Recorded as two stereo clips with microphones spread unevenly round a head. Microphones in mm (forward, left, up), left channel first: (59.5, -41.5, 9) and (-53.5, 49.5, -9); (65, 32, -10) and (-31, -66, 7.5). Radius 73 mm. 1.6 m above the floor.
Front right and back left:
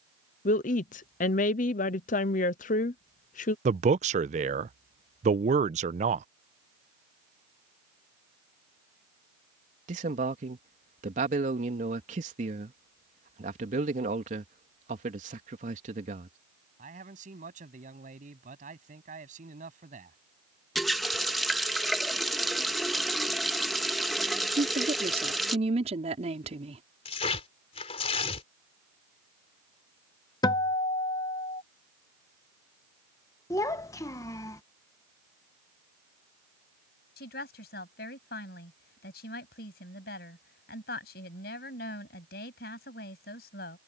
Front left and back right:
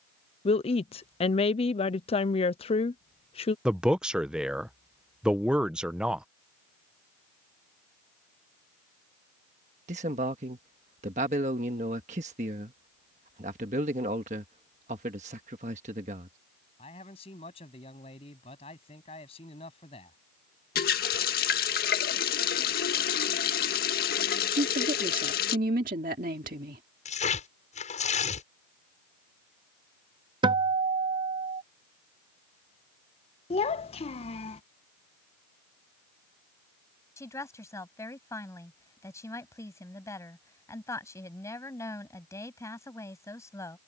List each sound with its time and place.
0.5 s a woman speaking: straight ahead
3.6 s a man speaking: 155° left
9.9 s a man speaking: straight behind
16.8 s a man speaking: 100° left
20.8 s a running tap: 45° left
24.6 s a woman speaking: 170° right
27.1 s tearing paper: 10° left
30.4 s a guitar: 95° right
33.5 s a child speaking: 10° left
37.2 s a woman speaking: 25° right